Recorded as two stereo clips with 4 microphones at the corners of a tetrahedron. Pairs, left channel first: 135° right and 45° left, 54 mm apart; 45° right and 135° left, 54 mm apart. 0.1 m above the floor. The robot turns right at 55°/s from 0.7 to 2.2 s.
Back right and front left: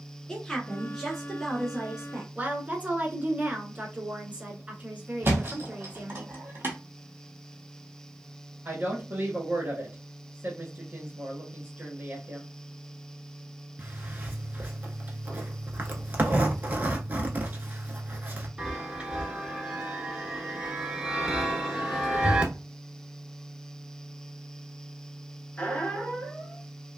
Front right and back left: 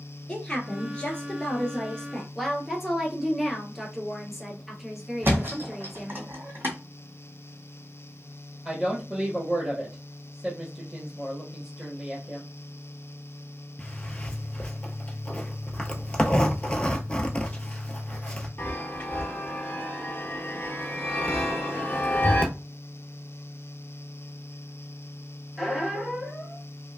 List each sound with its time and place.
0.3 s a woman speaking: 75° right, 1.2 m; by 2.2 s 5° left, 1.2 m
2.4 s a woman speaking: 50° left, 1.1 m
5.2 s a thud: 90° left, 1.3 m
8.7 s a woman speaking: 65° left, 1.3 m
13.8 s a zipper: 15° left, 0.6 m
18.6 s a chime: 20° right, 0.8 m
25.6 s a squeak: 145° right, 0.9 m